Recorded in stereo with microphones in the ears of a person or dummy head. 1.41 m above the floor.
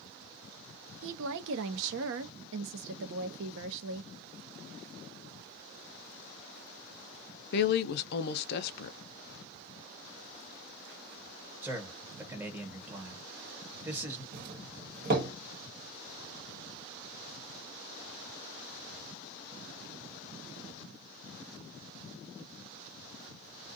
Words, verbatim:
He'd like it, I'm sure, insisted the boy feverishly. Bailey was almost desperate. Sir, the Canadian replied, this is...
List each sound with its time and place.
1.0 s a woman speaking: 65° right (ahead or behind), 0.7 m
7.5 s a woman speaking: 55° left (ahead or behind), 0.6 m
11.6 s a man speaking: 5° right (ahead or behind), 1.3 m
14.3 s a doorbell: 45° right (ahead or behind), 1.2 m